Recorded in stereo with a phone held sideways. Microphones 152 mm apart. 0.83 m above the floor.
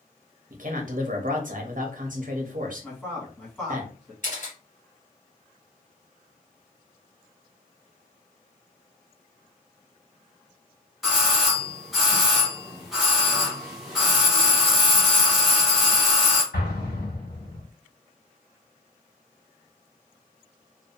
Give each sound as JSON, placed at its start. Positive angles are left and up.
{"t": 0.5, "sound": "a man speaking", "side_deg": -60, "distance_m": 0.8}
{"t": 2.8, "sound": "a man speaking", "side_deg": 15, "distance_m": 1.5}
{"t": 4.2, "sound": "a camera shutter", "side_deg": 55, "distance_m": 1.7}
{"t": 11.0, "sound": "a doorbell", "side_deg": 0, "distance_m": 1.0}
{"t": 16.5, "sound": "an explosion", "side_deg": 80, "distance_m": 1.5}